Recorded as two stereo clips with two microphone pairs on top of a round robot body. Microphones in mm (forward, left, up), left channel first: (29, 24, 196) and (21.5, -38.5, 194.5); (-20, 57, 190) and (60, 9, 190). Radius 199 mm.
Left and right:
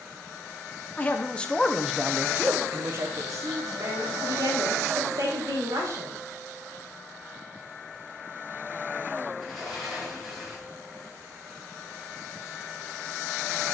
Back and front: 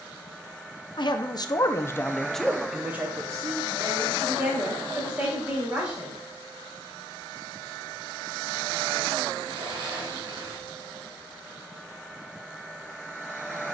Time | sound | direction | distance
1.0 | a man speaking | 145° left | 1.1 m
4.2 | a woman speaking | 105° right | 3.5 m
9.4 | a sliding door | straight ahead | 3.5 m